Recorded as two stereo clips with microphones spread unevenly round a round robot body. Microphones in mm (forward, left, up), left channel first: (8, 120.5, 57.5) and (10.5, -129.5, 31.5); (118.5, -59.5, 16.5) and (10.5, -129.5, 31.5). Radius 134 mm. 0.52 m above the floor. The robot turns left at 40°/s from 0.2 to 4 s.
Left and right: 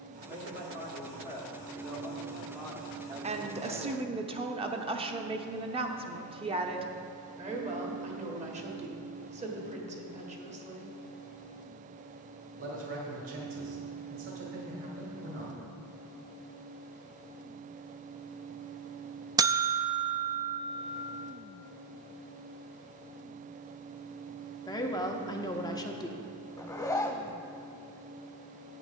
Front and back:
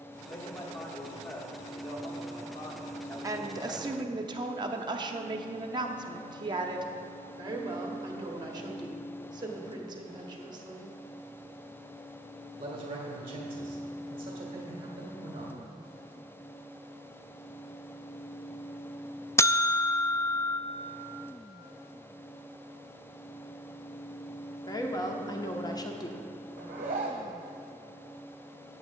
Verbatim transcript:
And assuming the tone of an usher making an announcement, he added, "Very well, I know what I shall do," said the prince impetuously. "Let us reckon the chances. Can such a thing happen or not?" "Very well, I know what I shall do."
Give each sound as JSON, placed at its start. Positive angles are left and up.
{"t": 0.3, "sound": "a man speaking", "azimuth_deg": 90, "distance_m": 1.7}
{"t": 3.2, "sound": "a woman speaking", "azimuth_deg": -90, "distance_m": 0.8}
{"t": 7.4, "sound": "a woman speaking", "azimuth_deg": -105, "distance_m": 1.5}
{"t": 12.6, "sound": "a man speaking", "azimuth_deg": -105, "distance_m": 1.9}
{"t": 19.4, "sound": "a buzzer", "azimuth_deg": -25, "distance_m": 0.6}
{"t": 24.7, "sound": "a woman speaking", "azimuth_deg": 15, "distance_m": 0.9}
{"t": 26.6, "sound": "a zipper", "azimuth_deg": 165, "distance_m": 0.5}